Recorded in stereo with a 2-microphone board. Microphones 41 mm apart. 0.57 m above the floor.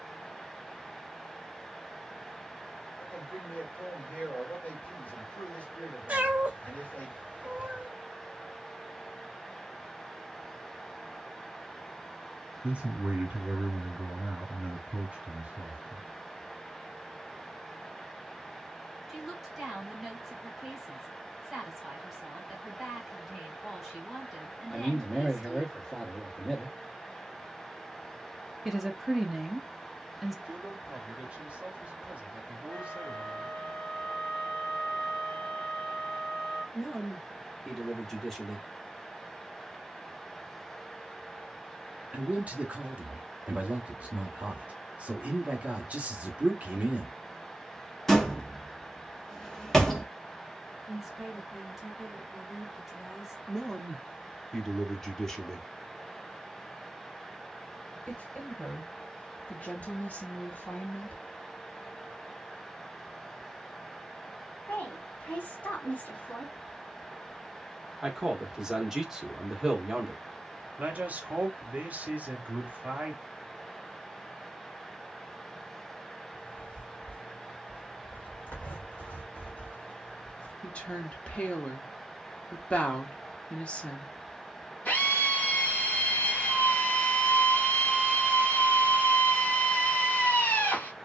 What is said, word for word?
What they give me a comb here, or what they do is I'm through this bit of them. And if they Vincent waited till everyone had gone out and then approached him softly. She looked down the notes of her cases, satisfied herself that her bag contained all she wanted, and I mean to marry her if her father will permit it. It is a pretty name, and still don't tell her that she herself was present at the whole ceremony. None, he delivered judicially. I went to the cauldron, and by luck it was not hot, so in it I got just as the brute came in. In spite of being tepid, it relieved its rise. None, he delivered judicially. It's in her, the gentleness and the refinement. Hey, pray stop, Mister Ford. I called it the Zanjitsu on the hill yonder. Let us hope this is a good fight. He turned paler, but bowed in assent.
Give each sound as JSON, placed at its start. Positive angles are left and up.
{"t": 3.0, "sound": "a man speaking", "side_deg": 35, "distance_m": 1.9}
{"t": 6.1, "sound": "a cat meowing", "side_deg": -40, "distance_m": 0.7}
{"t": 12.6, "sound": "a man speaking", "side_deg": -30, "distance_m": 1.2}
{"t": 19.1, "sound": "a woman speaking", "side_deg": -5, "distance_m": 1.4}
{"t": 24.7, "sound": "a man speaking", "side_deg": 15, "distance_m": 0.9}
{"t": 28.6, "sound": "a woman speaking", "side_deg": 0, "distance_m": 0.6}
{"t": 30.4, "sound": "a man speaking", "side_deg": -35, "distance_m": 0.9}
{"t": 32.7, "sound": "a flute", "side_deg": 45, "distance_m": 1.9}
{"t": 36.7, "sound": "a man speaking", "side_deg": 5, "distance_m": 0.8}
{"t": 42.1, "sound": "a man speaking", "side_deg": -35, "distance_m": 1.0}
{"t": 48.1, "sound": "a door slam", "side_deg": 10, "distance_m": 0.8}
{"t": 50.9, "sound": "a woman speaking", "side_deg": -10, "distance_m": 1.3}
{"t": 53.5, "sound": "a man speaking", "side_deg": 10, "distance_m": 0.9}
{"t": 58.1, "sound": "a woman speaking", "side_deg": 40, "distance_m": 2.0}
{"t": 64.7, "sound": "a woman speaking", "side_deg": 45, "distance_m": 1.8}
{"t": 68.0, "sound": "a man speaking", "side_deg": -10, "distance_m": 0.9}
{"t": 70.8, "sound": "a man speaking", "side_deg": -40, "distance_m": 0.8}
{"t": 76.3, "sound": "a zipper", "side_deg": 45, "distance_m": 1.8}
{"t": 80.6, "sound": "a woman speaking", "side_deg": 30, "distance_m": 0.8}
{"t": 84.8, "sound": "a drill", "side_deg": 45, "distance_m": 2.0}